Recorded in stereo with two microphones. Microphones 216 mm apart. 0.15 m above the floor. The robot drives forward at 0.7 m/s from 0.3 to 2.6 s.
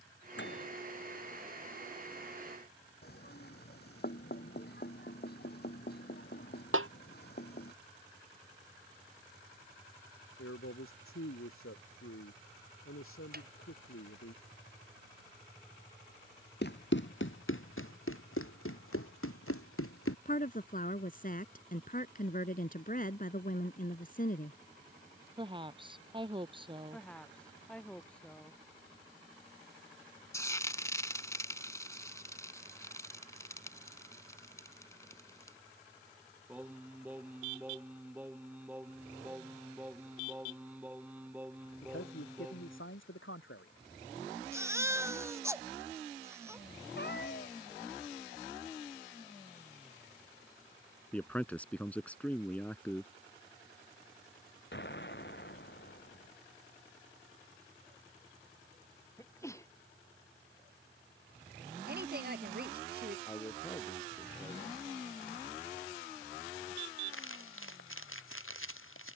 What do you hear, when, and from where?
0.4 s a microwave: 60° left (ahead or behind)
3.0 s knocking: 50° left (ahead or behind)
6.7 s a snare drum: 80° right
10.4 s a man speaking: 80° left
13.3 s a snare drum: 45° right (ahead or behind)
16.6 s running footsteps: 55° left (ahead or behind); by 20.1 s 90° left
20.2 s a woman speaking: 40° left (ahead or behind)
25.4 s a woman speaking: 25° right (ahead or behind)
26.9 s a woman speaking: 5° left (ahead or behind)
30.3 s frying: 15° left (ahead or behind)
36.5 s singing: 10° right (ahead or behind)
41.8 s a man speaking: 70° left (ahead or behind)
44.5 s a baby crying: 15° right (ahead or behind)
47.0 s a cat meowing: 50° left (ahead or behind)
51.1 s a man speaking: 5° left (ahead or behind)
54.7 s an explosion: 55° left (ahead or behind)
59.2 s a sneeze: 15° left (ahead or behind)
61.9 s a woman speaking: 50° right (ahead or behind)
63.3 s a man speaking: 20° left (ahead or behind)
67.1 s crumpling: 75° left (ahead or behind)